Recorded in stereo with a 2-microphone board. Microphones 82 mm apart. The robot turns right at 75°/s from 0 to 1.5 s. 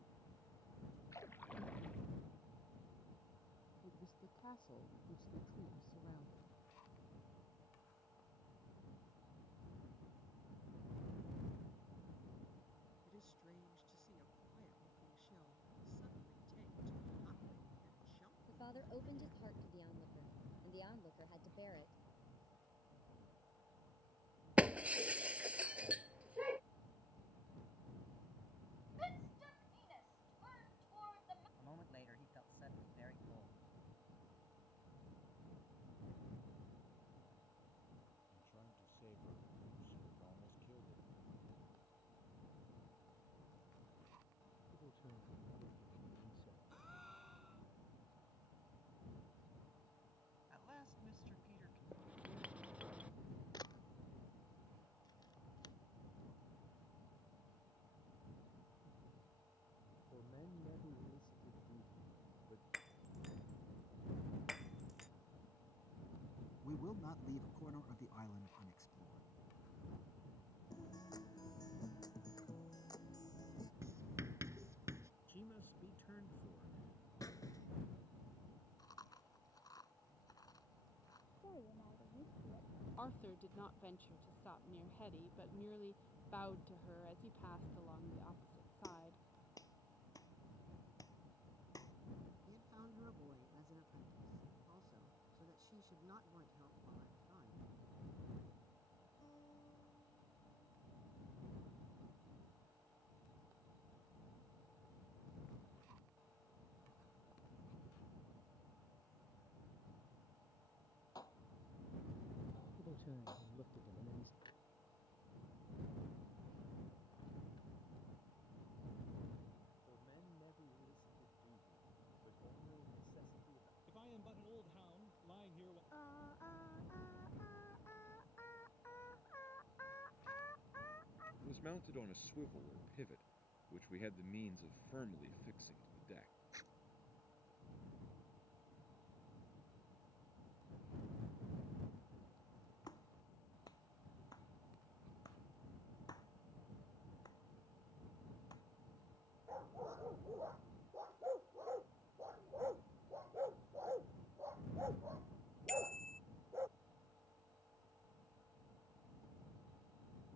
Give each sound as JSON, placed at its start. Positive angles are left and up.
{"t": 1.1, "sound": "a splash", "side_deg": 50}
{"t": 3.8, "sound": "a woman speaking", "side_deg": 80}
{"t": 13.1, "sound": "a woman speaking", "side_deg": 5}
{"t": 18.5, "sound": "a woman speaking", "side_deg": 65}
{"t": 24.6, "sound": "breaking glass", "side_deg": -15}
{"t": 29.0, "sound": "a shout", "side_deg": 0}
{"t": 31.6, "sound": "a man speaking", "side_deg": 25}
{"t": 38.3, "sound": "a man speaking", "side_deg": 30}
{"t": 44.7, "sound": "a man speaking", "side_deg": 80}
{"t": 46.7, "sound": "a gasp", "side_deg": -5}
{"t": 50.5, "sound": "a woman speaking", "side_deg": -15}
{"t": 51.9, "sound": "writing", "side_deg": -15}
{"t": 53.5, "sound": "a camera shutter", "side_deg": 65}
{"t": 60.1, "sound": "a man speaking", "side_deg": 80}
{"t": 62.7, "sound": "breaking glass", "side_deg": 0}
{"t": 66.6, "sound": "a man speaking", "side_deg": 45}
{"t": 70.7, "sound": "a guitar", "side_deg": 60}
{"t": 73.8, "sound": "writing", "side_deg": -35}
{"t": 75.3, "sound": "a man speaking", "side_deg": 25}
{"t": 77.2, "sound": "a squeak", "side_deg": 50}
{"t": 78.8, "sound": "chewing", "side_deg": 55}
{"t": 81.4, "sound": "a woman speaking", "side_deg": 45}
{"t": 83.0, "sound": "a woman speaking", "side_deg": 20}
{"t": 88.8, "sound": "a clap", "side_deg": 45}
{"t": 92.5, "sound": "a man speaking", "side_deg": -55}
{"t": 99.2, "sound": "a guitar", "side_deg": 65}
{"t": 111.2, "sound": "dishes clattering", "side_deg": 55}
{"t": 112.8, "sound": "a man speaking", "side_deg": 25}
{"t": 114.4, "sound": "a clunk", "side_deg": 85}
{"t": 119.9, "sound": "a man speaking", "side_deg": 75}
{"t": 123.9, "sound": "a man speaking", "side_deg": 0}
{"t": 125.9, "sound": "singing", "side_deg": 35}
{"t": 131.4, "sound": "a man speaking", "side_deg": 20}
{"t": 136.5, "sound": "a zipper", "side_deg": -55}
{"t": 142.9, "sound": "a clap", "side_deg": 60}
{"t": 149.5, "sound": "a dog barking", "side_deg": -40}
{"t": 155.7, "sound": "a bicycle bell", "side_deg": 5}